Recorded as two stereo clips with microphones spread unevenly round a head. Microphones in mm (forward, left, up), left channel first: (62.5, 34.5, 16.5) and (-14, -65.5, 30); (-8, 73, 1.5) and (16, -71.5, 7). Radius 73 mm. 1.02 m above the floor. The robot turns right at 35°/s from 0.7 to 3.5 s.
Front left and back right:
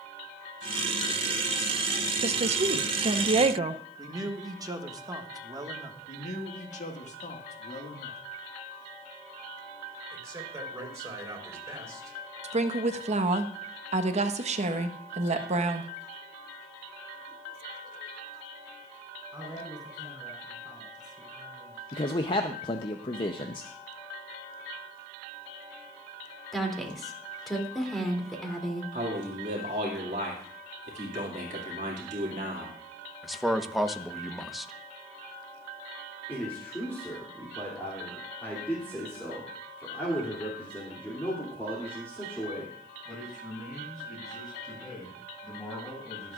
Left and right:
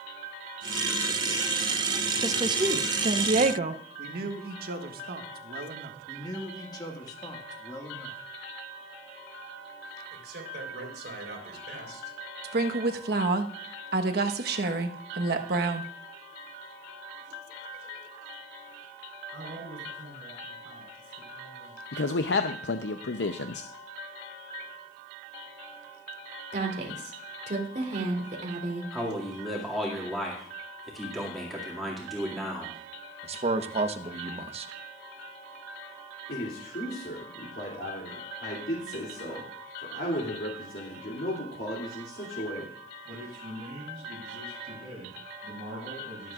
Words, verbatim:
Just as we, San Diego. We knew each other's thoughts well enough. We knew each other's thoughts well enough. Except that right side up is best. Sprinkle with flour, add a glass of sherry, and let brown. Because we haven't plenty of provisions. Dantes took the hand of the Abbé. How will you live all your life if you don't make up your mind to do it now? As far as possible, you must. It is true, sir, replied Iron. I did say so, for I would have represented your noble qualities in such a way. But its remains exist today. The marble of the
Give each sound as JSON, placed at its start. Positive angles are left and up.
{"t": 2.2, "sound": "a woman speaking", "azimuth_deg": -145, "distance_m": 0.8}
{"t": 4.0, "sound": "a man speaking", "azimuth_deg": -65, "distance_m": 1.5}
{"t": 6.1, "sound": "a man speaking", "azimuth_deg": 35, "distance_m": 1.8}
{"t": 10.1, "sound": "a man speaking", "azimuth_deg": -60, "distance_m": 4.0}
{"t": 12.4, "sound": "a woman speaking", "azimuth_deg": -95, "distance_m": 1.2}
{"t": 19.3, "sound": "a man speaking", "azimuth_deg": -70, "distance_m": 4.0}
{"t": 21.9, "sound": "a man speaking", "azimuth_deg": 105, "distance_m": 0.6}
{"t": 26.5, "sound": "a woman speaking", "azimuth_deg": -35, "distance_m": 2.5}
{"t": 28.9, "sound": "a man speaking", "azimuth_deg": -170, "distance_m": 2.0}
{"t": 33.2, "sound": "a man speaking", "azimuth_deg": -35, "distance_m": 1.0}
{"t": 36.3, "sound": "a man speaking", "azimuth_deg": 130, "distance_m": 2.5}
{"t": 43.0, "sound": "a man speaking", "azimuth_deg": -35, "distance_m": 8.5}